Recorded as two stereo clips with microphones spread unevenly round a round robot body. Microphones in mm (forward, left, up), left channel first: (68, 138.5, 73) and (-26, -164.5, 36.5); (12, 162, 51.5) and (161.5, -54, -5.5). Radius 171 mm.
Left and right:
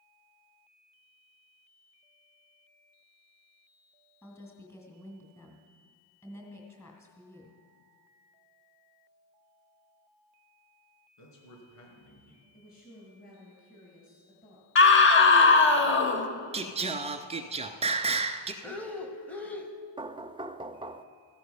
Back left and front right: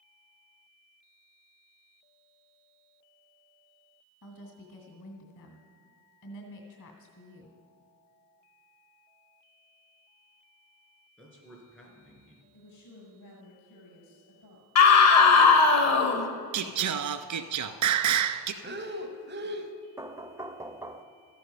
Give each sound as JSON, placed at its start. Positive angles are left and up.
{"t": 4.2, "sound": "a woman speaking", "azimuth_deg": 155, "distance_m": 2.5}
{"t": 11.2, "sound": "a man speaking", "azimuth_deg": 35, "distance_m": 4.0}
{"t": 12.5, "sound": "a woman speaking", "azimuth_deg": 135, "distance_m": 6.0}
{"t": 14.8, "sound": "a scream", "azimuth_deg": 120, "distance_m": 1.7}
{"t": 16.5, "sound": "singing", "azimuth_deg": -35, "distance_m": 0.7}
{"t": 18.6, "sound": "breathing", "azimuth_deg": -15, "distance_m": 1.1}
{"t": 20.0, "sound": "knocking", "azimuth_deg": -75, "distance_m": 0.5}